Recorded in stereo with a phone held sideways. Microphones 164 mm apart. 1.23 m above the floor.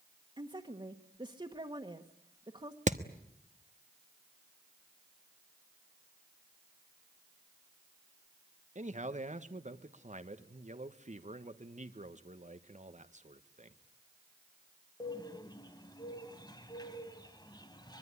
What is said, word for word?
And secondly, the stupider one is, the close... Anyhow, they asked him about the climate and yellow fever and what the Negroes were like and all that sort of thing.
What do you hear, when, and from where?
0.4 s a woman speaking: 30° right (ahead or behind), 1.3 m
2.9 s hammering: 45° right (ahead or behind), 1.1 m
8.8 s a man speaking: 45° right (ahead or behind), 1.3 m
15.0 s a bird: 25° left (ahead or behind), 1.1 m